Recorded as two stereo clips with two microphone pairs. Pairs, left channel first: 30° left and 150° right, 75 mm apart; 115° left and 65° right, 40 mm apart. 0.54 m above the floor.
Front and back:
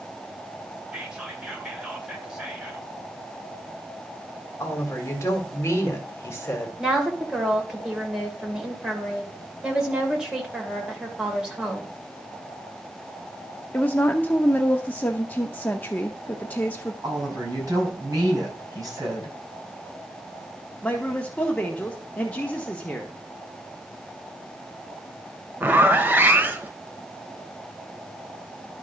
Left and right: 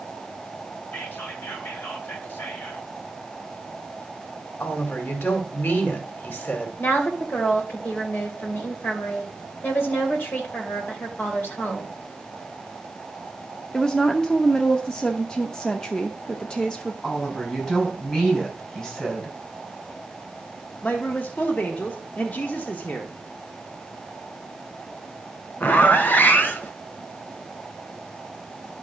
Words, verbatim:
Oliver, you don't mean it, he said. Now that the girl could be removed from the infirmary, there was no retreat for her but her father's home. It was not until the middle of the seventeenth century that the taste for... Oliver, you don't mean it, he said. My room is full of angels, and Jesus is here.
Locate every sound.
0.9 s whispering: 135° left, 2 m
4.6 s a woman speaking: 80° left, 2.5 m
6.8 s a woman speaking: 135° left, 2.5 m
13.7 s a woman speaking: 65° left, 0.7 m
17.0 s a woman speaking: 175° left, 4.5 m
20.8 s a man speaking: 95° left, 1.0 m
25.6 s a zipper: 150° left, 0.9 m